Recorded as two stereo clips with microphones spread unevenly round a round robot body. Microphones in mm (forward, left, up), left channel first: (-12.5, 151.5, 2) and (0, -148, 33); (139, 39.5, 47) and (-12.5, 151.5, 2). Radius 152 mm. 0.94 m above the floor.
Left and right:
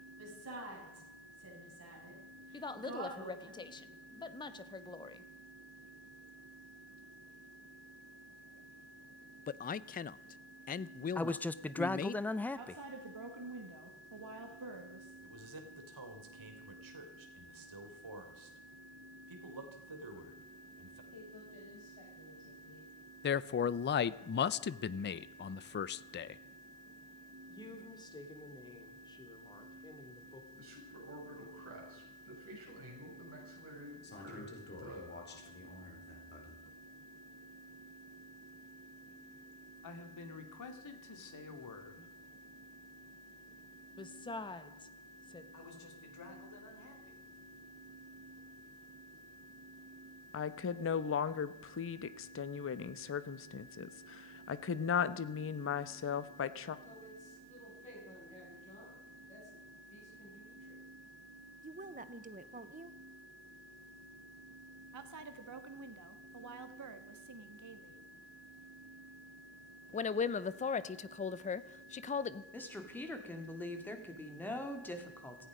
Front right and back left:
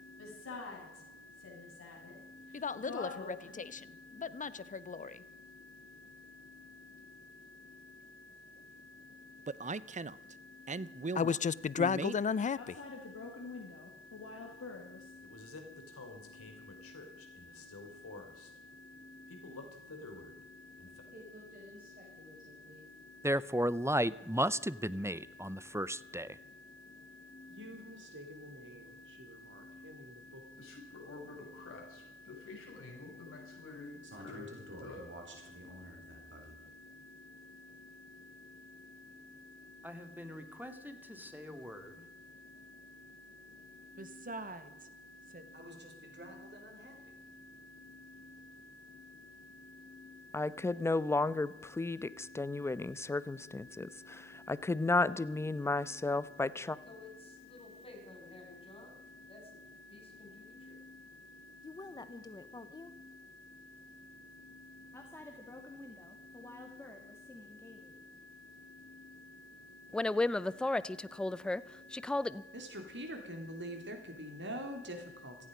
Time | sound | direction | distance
0.2 | a woman speaking | 45° right | 6.5 m
2.5 | a woman speaking | 20° left | 1.0 m
9.5 | a man speaking | 140° left | 0.5 m
11.2 | a man speaking | 15° left | 0.5 m
12.6 | a woman speaking | 60° right | 2.0 m
15.2 | a man speaking | 60° right | 3 m
21.1 | a woman speaking | 105° left | 4.5 m
23.2 | a man speaking | 95° left | 0.5 m
27.5 | a woman speaking | 170° left | 3 m
30.6 | a man speaking | 40° right | 6.5 m
34.0 | a man speaking | 150° left | 4 m
39.8 | a man speaking | 65° left | 2 m
44.0 | a woman speaking | 160° left | 1.4 m
45.5 | a man speaking | 125° left | 5 m
50.3 | a woman speaking | 45° left | 0.9 m
56.9 | a woman speaking | 25° left | 7 m
61.6 | a woman speaking | 105° right | 0.8 m
64.9 | a woman speaking | 120° right | 1.8 m
69.9 | a woman speaking | 70° left | 0.6 m
72.5 | a woman speaking | 175° left | 2.5 m